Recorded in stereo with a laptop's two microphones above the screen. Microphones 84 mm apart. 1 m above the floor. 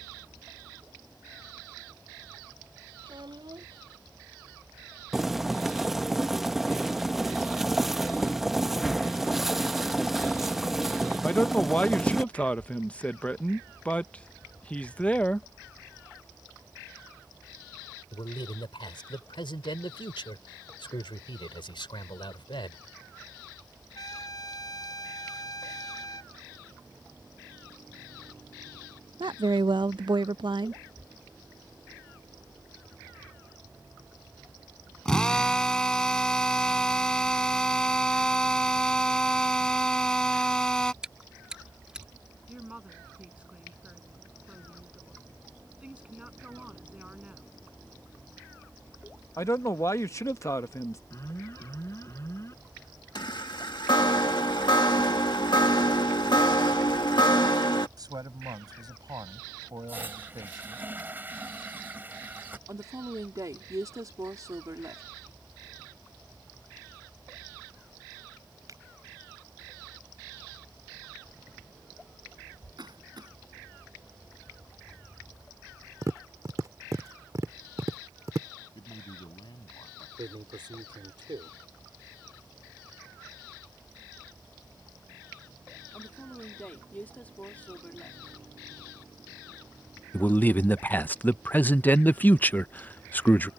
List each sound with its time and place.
3.0 s a child speaking: 65° right (ahead or behind)
5.1 s boiling: 5° right (ahead or behind)
11.2 s a man speaking: 15° left (ahead or behind)
18.1 s a man speaking: 85° left
23.9 s a trumpet: 50° left (ahead or behind)
29.2 s a woman speaking: 75° right (ahead or behind)
35.0 s a drill: 10° left (ahead or behind)
41.0 s chewing: 10° right (ahead or behind)
42.5 s a woman speaking: 15° right (ahead or behind)
49.4 s a man speaking: 40° left (ahead or behind)
51.1 s an alarm: 40° left (ahead or behind)
53.1 s a chime: 65° left (ahead or behind)
58.0 s a man speaking: 55° right (ahead or behind)
59.9 s a toilet flushing: 25° right (ahead or behind)
62.7 s a woman speaking: 45° right (ahead or behind)
68.7 s a finger snap: 45° right (ahead or behind)
72.8 s a cough: 65° right (ahead or behind)
76.0 s tapping: 45° right (ahead or behind)
78.8 s a man speaking: 70° left (ahead or behind)
80.2 s a man speaking: 75° right (ahead or behind)
85.9 s a woman speaking: 20° left (ahead or behind)
90.1 s a man speaking: 25° left (ahead or behind)